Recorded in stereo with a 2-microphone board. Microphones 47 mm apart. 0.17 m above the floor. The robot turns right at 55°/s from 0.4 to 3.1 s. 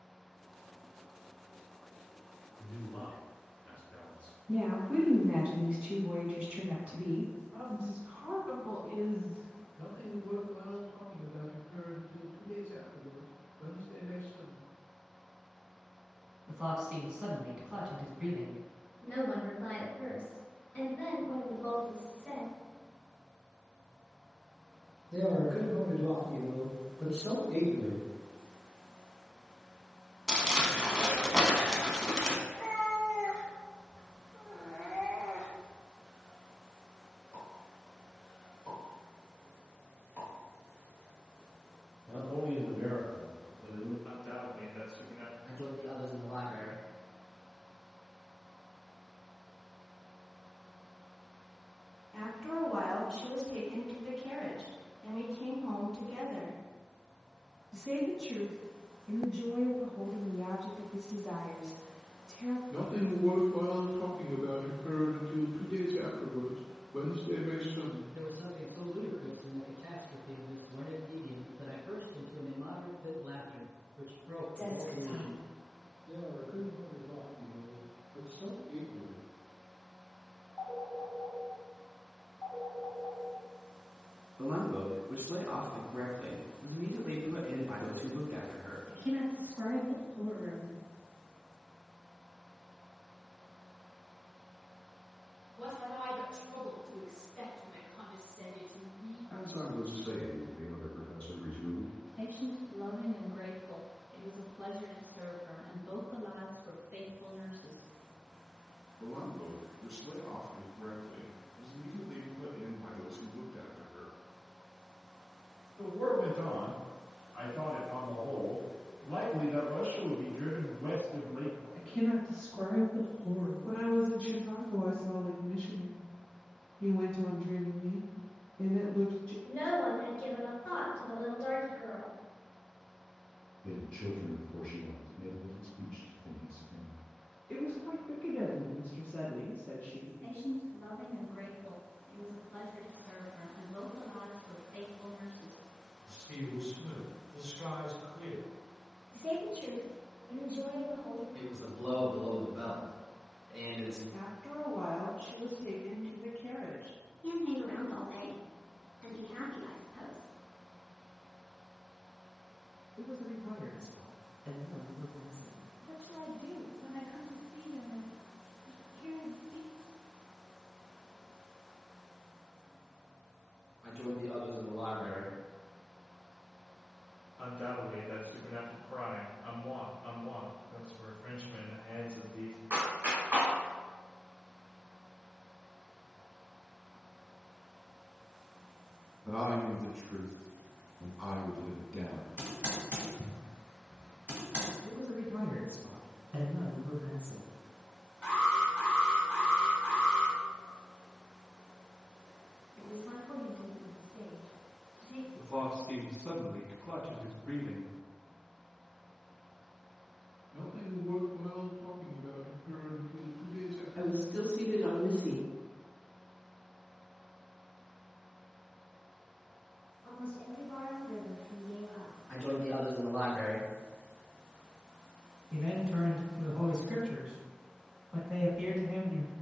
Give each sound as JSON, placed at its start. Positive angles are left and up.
{"t": 2.6, "sound": "a man speaking", "side_deg": 35, "distance_m": 1.6}
{"t": 4.5, "sound": "a woman speaking", "side_deg": -25, "distance_m": 1.1}
{"t": 7.5, "sound": "a woman speaking", "side_deg": -30, "distance_m": 1.5}
{"t": 9.8, "sound": "a man speaking", "side_deg": 50, "distance_m": 1.6}
{"t": 16.5, "sound": "a man speaking", "side_deg": -15, "distance_m": 1.1}
{"t": 19.0, "sound": "a woman speaking", "side_deg": 40, "distance_m": 1.9}
{"t": 25.1, "sound": "a man speaking", "side_deg": -10, "distance_m": 1.2}
{"t": 30.3, "sound": "crumpling", "side_deg": 15, "distance_m": 0.5}
{"t": 32.5, "sound": "a cat meowing", "side_deg": 10, "distance_m": 1.1}
{"t": 37.3, "sound": "a pop", "side_deg": 30, "distance_m": 1.9}
{"t": 42.1, "sound": "a man speaking", "side_deg": -30, "distance_m": 1.1}
{"t": 44.0, "sound": "a man speaking", "side_deg": 15, "distance_m": 1.3}
{"t": 45.5, "sound": "a man speaking", "side_deg": 45, "distance_m": 1.9}
{"t": 52.1, "sound": "a woman speaking", "side_deg": 15, "distance_m": 1.5}
{"t": 57.7, "sound": "a woman speaking", "side_deg": 5, "distance_m": 1.3}
{"t": 62.7, "sound": "a man speaking", "side_deg": 15, "distance_m": 1.3}
{"t": 68.1, "sound": "a man speaking", "side_deg": -35, "distance_m": 1.3}
{"t": 74.5, "sound": "a woman speaking", "side_deg": 25, "distance_m": 1.4}
{"t": 76.0, "sound": "a man speaking", "side_deg": 15, "distance_m": 1.4}
{"t": 80.6, "sound": "a phone ringing", "side_deg": 70, "distance_m": 1.7}
{"t": 84.4, "sound": "a man speaking", "side_deg": -25, "distance_m": 1.2}
{"t": 88.9, "sound": "a woman speaking", "side_deg": -25, "distance_m": 1.3}
{"t": 95.6, "sound": "a woman speaking", "side_deg": 15, "distance_m": 2.0}
{"t": 99.3, "sound": "a man speaking", "side_deg": 30, "distance_m": 1.3}
{"t": 102.2, "sound": "a woman speaking", "side_deg": -20, "distance_m": 1.3}
{"t": 109.0, "sound": "a man speaking", "side_deg": 10, "distance_m": 1.3}
{"t": 115.8, "sound": "a man speaking", "side_deg": 50, "distance_m": 1.8}
{"t": 121.8, "sound": "a woman speaking", "side_deg": 5, "distance_m": 1.1}
{"t": 123.6, "sound": "a woman speaking", "side_deg": 20, "distance_m": 1.1}
{"t": 129.4, "sound": "a woman speaking", "side_deg": 45, "distance_m": 1.8}
{"t": 133.6, "sound": "a man speaking", "side_deg": 20, "distance_m": 1.4}
{"t": 137.5, "sound": "a woman speaking", "side_deg": 40, "distance_m": 1.7}
{"t": 140.2, "sound": "a woman speaking", "side_deg": 35, "distance_m": 1.3}
{"t": 146.0, "sound": "a man speaking", "side_deg": -5, "distance_m": 1.1}
{"t": 149.1, "sound": "a woman speaking", "side_deg": 20, "distance_m": 1.5}
{"t": 151.3, "sound": "a man speaking", "side_deg": -5, "distance_m": 1.1}
{"t": 154.1, "sound": "a woman speaking", "side_deg": 30, "distance_m": 1.1}
{"t": 157.2, "sound": "a woman speaking", "side_deg": 25, "distance_m": 1.4}
{"t": 163.0, "sound": "a man speaking", "side_deg": -20, "distance_m": 1.5}
{"t": 165.8, "sound": "a woman speaking", "side_deg": -20, "distance_m": 1.7}
{"t": 173.8, "sound": "a man speaking", "side_deg": 0, "distance_m": 1.0}
{"t": 177.4, "sound": "a man speaking", "side_deg": 25, "distance_m": 1.6}
{"t": 182.7, "sound": "a clap", "side_deg": -30, "distance_m": 1.3}
{"t": 189.2, "sound": "a man speaking", "side_deg": 0, "distance_m": 1.5}
{"t": 192.4, "sound": "typing on a keyboard", "side_deg": -20, "distance_m": 1.3}
{"t": 194.8, "sound": "a man speaking", "side_deg": -35, "distance_m": 1.3}
{"t": 198.2, "sound": "an alarm", "side_deg": 20, "distance_m": 1.8}
{"t": 202.8, "sound": "a woman speaking", "side_deg": 30, "distance_m": 1.2}
{"t": 205.3, "sound": "a man speaking", "side_deg": 15, "distance_m": 1.1}
{"t": 210.5, "sound": "a man speaking", "side_deg": 0, "distance_m": 1.0}
{"t": 213.9, "sound": "a woman speaking", "side_deg": 30, "distance_m": 1.4}
{"t": 220.0, "sound": "a woman speaking", "side_deg": 35, "distance_m": 1.8}
{"t": 222.3, "sound": "a man speaking", "side_deg": 25, "distance_m": 1.9}
{"t": 225.5, "sound": "a man speaking", "side_deg": -10, "distance_m": 1.2}